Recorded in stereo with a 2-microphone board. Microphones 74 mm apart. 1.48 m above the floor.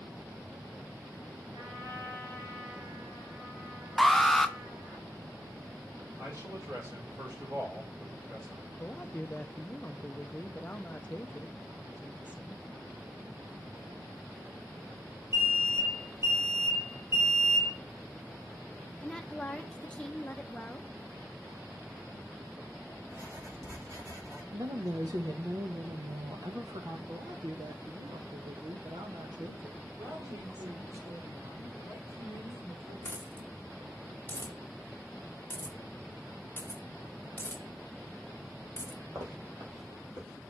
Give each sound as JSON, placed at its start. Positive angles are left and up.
{"t": 1.6, "sound": "a trumpet", "side_deg": -65, "distance_m": 2.5}
{"t": 4.0, "sound": "an alarm", "side_deg": 5, "distance_m": 0.6}
{"t": 6.2, "sound": "a man speaking", "side_deg": -40, "distance_m": 4.5}
{"t": 8.8, "sound": "a man speaking", "side_deg": 20, "distance_m": 0.5}
{"t": 15.3, "sound": "an alarm", "side_deg": -40, "distance_m": 2.5}
{"t": 19.0, "sound": "a woman speaking", "side_deg": 15, "distance_m": 0.7}
{"t": 23.1, "sound": "writing", "side_deg": -40, "distance_m": 2.0}
{"t": 24.5, "sound": "a woman speaking", "side_deg": -55, "distance_m": 1.3}
{"t": 27.1, "sound": "a man speaking", "side_deg": -70, "distance_m": 1.4}
{"t": 30.0, "sound": "a woman speaking", "side_deg": -40, "distance_m": 4.5}
{"t": 33.0, "sound": "a dropped coin", "side_deg": 30, "distance_m": 0.8}
{"t": 39.1, "sound": "footsteps", "side_deg": -55, "distance_m": 3.5}